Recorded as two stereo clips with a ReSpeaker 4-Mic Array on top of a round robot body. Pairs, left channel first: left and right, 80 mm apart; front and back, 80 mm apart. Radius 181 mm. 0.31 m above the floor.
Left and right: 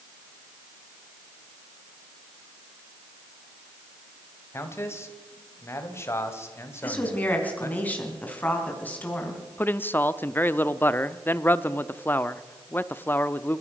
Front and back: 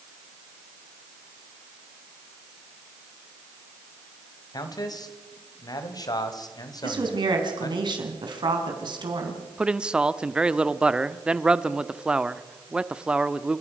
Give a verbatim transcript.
Countess, Madame Schoss, and This was Sonia. mere exclamation, the froth of the storm. Put in salt and very little butter, then rub them with the flour. Wet the flour with lukewarm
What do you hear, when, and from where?
4.5 s a man speaking: 35° left, 3 m
6.8 s a woman speaking: 160° left, 4.5 m
9.6 s a man speaking: 115° left, 1.0 m